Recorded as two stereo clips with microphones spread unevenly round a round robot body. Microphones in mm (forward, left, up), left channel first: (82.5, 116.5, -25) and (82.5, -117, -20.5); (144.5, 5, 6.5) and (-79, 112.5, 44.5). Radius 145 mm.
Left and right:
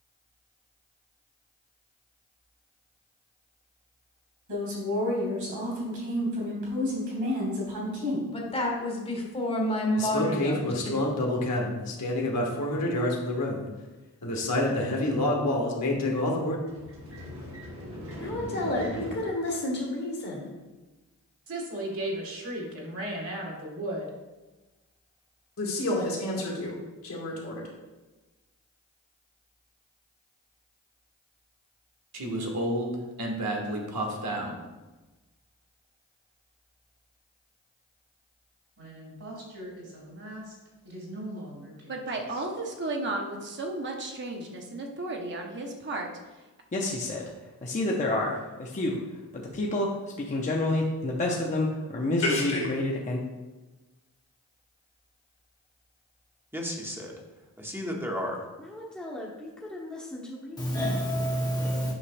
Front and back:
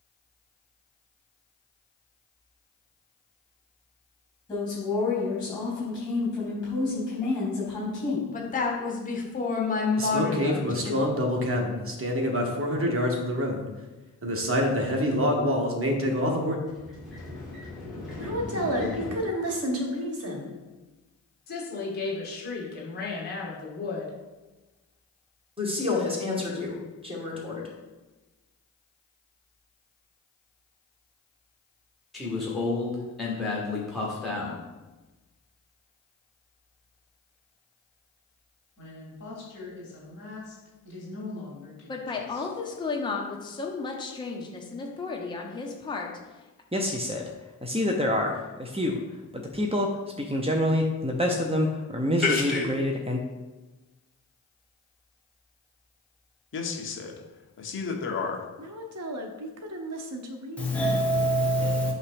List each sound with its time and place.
4.5 s a woman speaking: 100° right, 3.5 m
8.3 s a woman speaking: 25° left, 2 m
10.0 s a man speaking: 115° left, 1.3 m
16.7 s a sliding door: 110° right, 1.5 m
18.2 s a woman speaking: 135° left, 1.6 m
21.5 s a woman speaking: 70° right, 1.9 m
25.6 s a woman speaking: 85° left, 2 m
32.1 s a man speaking: 110° right, 1.3 m
38.8 s a woman speaking: 75° right, 3.5 m
41.9 s a woman speaking: 80° right, 0.9 m
46.7 s a man speaking: 90° left, 0.7 m
52.2 s a man speaking: 65° left, 2.0 m
56.5 s a man speaking: 10° right, 1.3 m
58.6 s a woman speaking: 175° left, 0.9 m
60.6 s a doorbell: 35° left, 1.3 m